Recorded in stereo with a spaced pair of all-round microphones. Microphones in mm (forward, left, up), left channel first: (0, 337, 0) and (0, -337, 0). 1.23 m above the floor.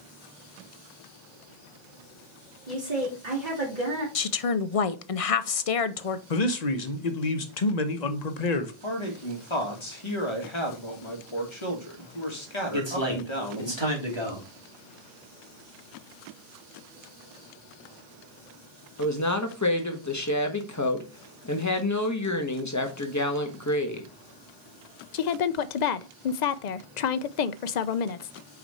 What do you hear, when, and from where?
2.7 s a woman speaking: 85° right, 3 m
4.2 s a woman speaking: 55° left (ahead or behind), 0.7 m
6.3 s a man speaking: 75° left (ahead or behind), 1.1 m
8.8 s a man speaking: 45° left (ahead or behind), 1.9 m
12.7 s a man speaking: 40° right (ahead or behind), 3 m
19.0 s a woman speaking: 25° left (ahead or behind), 1.3 m
25.1 s a woman speaking: 85° left, 0.7 m